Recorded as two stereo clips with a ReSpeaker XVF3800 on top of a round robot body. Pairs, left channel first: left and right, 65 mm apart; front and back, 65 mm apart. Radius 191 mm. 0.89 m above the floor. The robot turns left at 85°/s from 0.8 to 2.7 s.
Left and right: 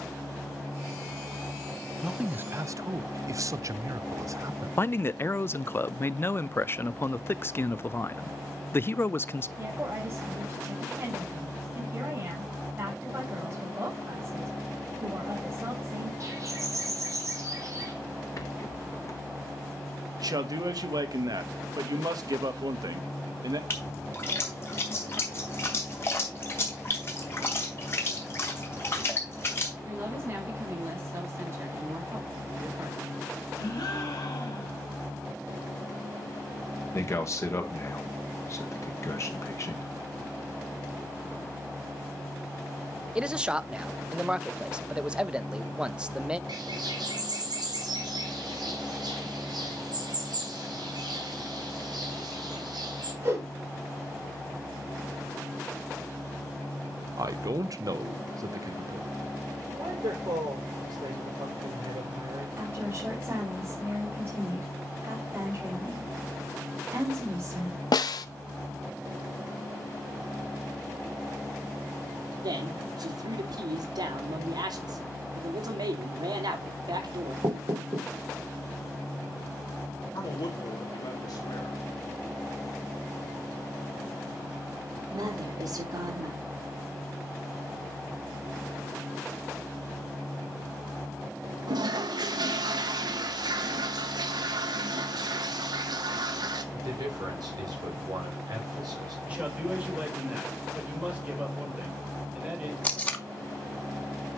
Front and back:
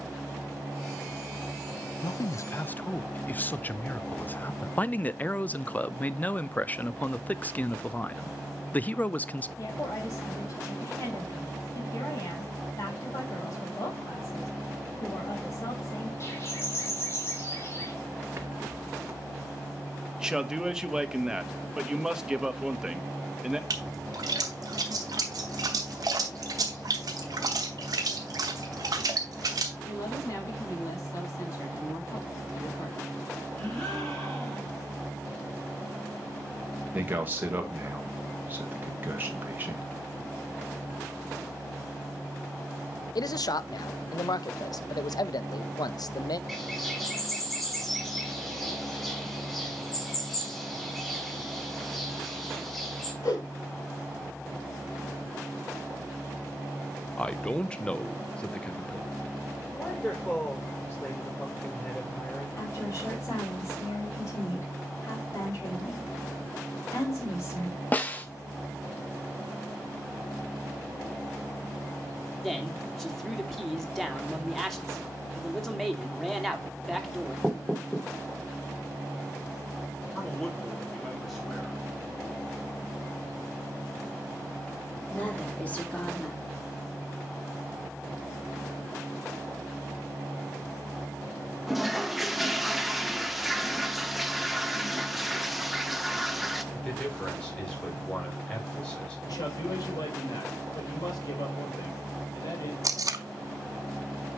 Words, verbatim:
Nothing is past hope if such a miracle has happened. Finding that arrows and club made no impression upon the thick skin of the lion, the hero was concerned. Therefore I decided to take attendant lessons, and here I am, backed by girls from both classes who are of the self-same. Shall do as you like in that, but you must give up one thing, and that. Your love is now becoming less self-centered and more helpful for your partner. I think I'll sit up now, said the concussion patient. It is a shop now, in the marketplace, but it was evidently once the main... I don't know, said the caterpillar. Wonderful, exclaimed the pumpkin-head admirer. After a short silence, Mary continued, half banteringly. Answer me, sir. Then she threw the peas down among the ashes, and the little maiden ran out at the back door. Colonel Woodville will be led to swear. Mother is your godmother. The difference is but one of emphasis. You shall do as you like in that, but you must give up one thing, and that is...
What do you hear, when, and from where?
2.0 s a man speaking: 5° right, 0.7 m; by 4.8 s 60° right, 0.7 m
4.8 s a man speaking: 50° left, 0.6 m
9.6 s a woman speaking: 30° right, 5 m
16.2 s a bird: 50° right, 3 m
18.4 s a rattle: 125° left, 1.0 m
20.2 s a man speaking: 100° right, 1.2 m
23.7 s a splash: 145° left, 0.9 m
29.9 s a woman speaking: 45° right, 4.5 m
33.5 s a gasp: 75° left, 3 m
36.9 s a man speaking: 125° left, 1.5 m
43.1 s a man speaking: 15° right, 0.8 m
46.5 s a bird: 85° right, 4 m
53.2 s a whoosh: 40° right, 6 m
57.2 s a man speaking: 75° right, 1.0 m
59.7 s a man speaking: 70° right, 5.5 m
62.6 s a woman speaking: 35° right, 5 m
67.9 s a snare drum: 65° left, 0.5 m
72.4 s a man speaking: 85° right, 2 m
77.4 s knocking: 90° right, 1.5 m
80.1 s a man speaking: 85° left, 2.5 m
85.1 s a woman speaking: 70° right, 3.5 m
91.7 s a toilet flushing: 95° right, 0.9 m
96.7 s a man speaking: 75° right, 4 m
99.3 s a man speaking: 20° right, 4 m
102.8 s tape being pulled: 155° left, 1.3 m